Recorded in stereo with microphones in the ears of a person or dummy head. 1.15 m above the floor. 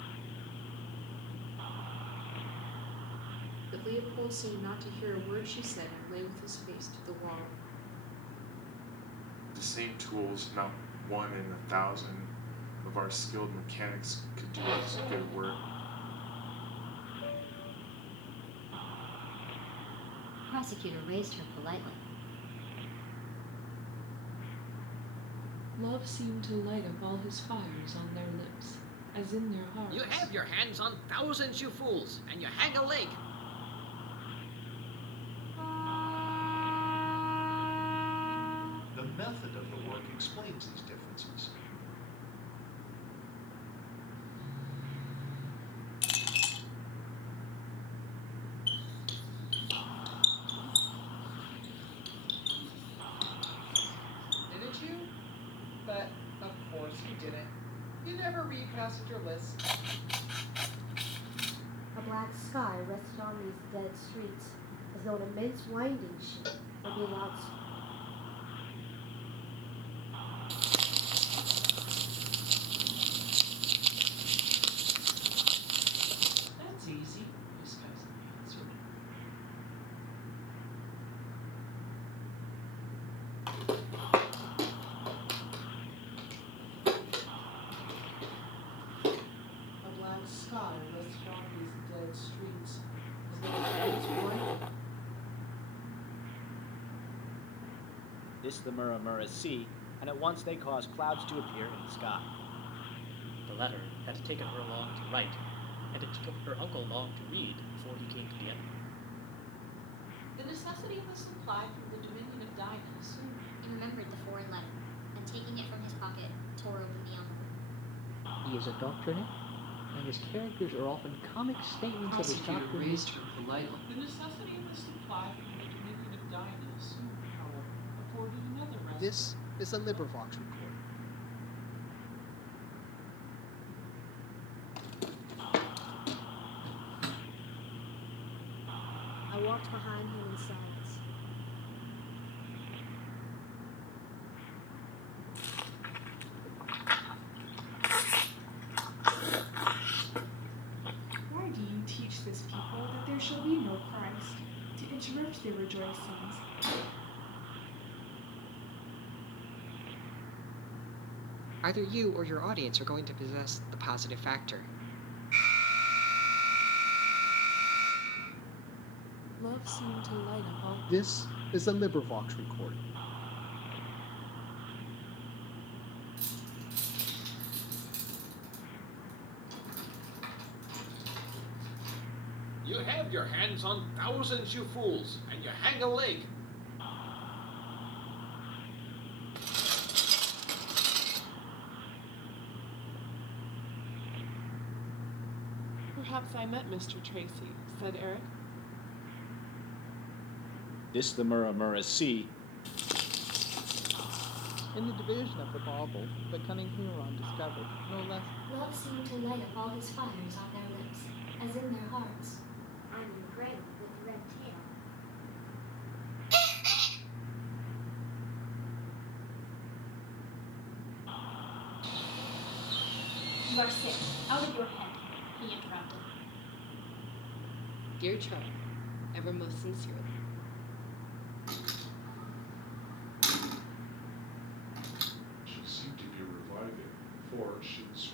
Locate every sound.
3.7 s a woman speaking: 70° right (ahead or behind), 3.5 m
9.6 s a man speaking: 55° right (ahead or behind), 1.9 m
14.6 s a squeak: 25° right (ahead or behind), 1.7 m
17.2 s a piano: 55° left (ahead or behind), 1.0 m
20.5 s a woman speaking: 65° right (ahead or behind), 1.3 m
25.8 s a woman speaking: 50° right (ahead or behind), 1.8 m
29.9 s a man speaking: 55° right (ahead or behind), 0.8 m
35.6 s a trumpet: 5° left (ahead or behind), 3 m
38.9 s a man speaking: 15° left (ahead or behind), 4.5 m
44.1 s a phone buzzing: 10° right (ahead or behind), 7.5 m
46.0 s a clink: 30° left (ahead or behind), 0.7 m
48.7 s a squeak: 15° left (ahead or behind), 4 m
54.5 s a woman speaking: 10° right (ahead or behind), 6 m
59.6 s scissors: 5° right (ahead or behind), 1.2 m
62.0 s a woman speaking: 15° right (ahead or behind), 1.9 m
66.5 s a cowbell: 25° left (ahead or behind), 0.7 m
70.5 s crumpling: 30° right (ahead or behind), 0.8 m
76.6 s a woman speaking: 60° right (ahead or behind), 4.5 m
83.5 s footsteps: centre (ahead or behind), 2 m; by 89.2 s 35° right (ahead or behind), 7 m
89.8 s a woman speaking: 25° right (ahead or behind), 6 m
93.4 s a zipper: 5° left (ahead or behind), 1.1 m
98.4 s a man speaking: 30° left (ahead or behind), 0.5 m
103.5 s a man speaking: 15° right (ahead or behind), 1.4 m
110.4 s a woman speaking: 80° right, 5 m
113.6 s a woman speaking: 75° right (ahead or behind), 3 m
118.4 s a man speaking: 20° left (ahead or behind), 0.8 m
122.0 s a woman speaking: 75° right (ahead or behind), 2.5 m
123.9 s a woman speaking: 40° right (ahead or behind), 9 m
129.0 s a man speaking: 20° left (ahead or behind), 0.7 m
134.8 s footsteps: 45° left (ahead or behind), 2 m; by 136.2 s 60° left (ahead or behind), 2 m
136.6 s a drawer: 65° right (ahead or behind), 3.5 m
139.3 s a woman speaking: 80° left, 1.1 m
145.3 s chewing: 10° left (ahead or behind), 0.7 m
151.3 s a woman speaking: 55° right (ahead or behind), 3 m
156.6 s a gunshot: 10° right (ahead or behind), 8.5 m
161.6 s a man speaking: 55° right (ahead or behind), 0.6 m
165.3 s an alarm: 60° right (ahead or behind), 3.5 m
169.4 s a woman speaking: 75° left (ahead or behind), 0.9 m
170.9 s a man speaking: 15° left (ahead or behind), 0.5 m
176.2 s keys jangling: 70° right (ahead or behind), 4.5 m
182.6 s a man speaking: 20° right (ahead or behind), 2.5 m
189.3 s dishes clattering: 70° right (ahead or behind), 1.0 m
196.0 s a woman speaking: 25° right (ahead or behind), 1.1 m
200.9 s a man speaking: 25° left (ahead or behind), 0.7 m
202.7 s crumpling: 40° left (ahead or behind), 1.2 m
204.7 s a woman speaking: 20° left (ahead or behind), 0.6 m
208.5 s a woman speaking: 15° right (ahead or behind), 8.5 m
212.9 s a woman speaking: 50° right (ahead or behind), 4 m
216.3 s a gasp: 55° right (ahead or behind), 1.5 m
221.8 s a bird: 20° right (ahead or behind), 4.5 m
223.5 s a woman speaking: 30° left (ahead or behind), 3.5 m
228.0 s a woman speaking: 55° left (ahead or behind), 2.5 m
231.5 s a door slam: 70° right (ahead or behind), 5.5 m
235.5 s a man speaking: 35° right (ahead or behind), 3 m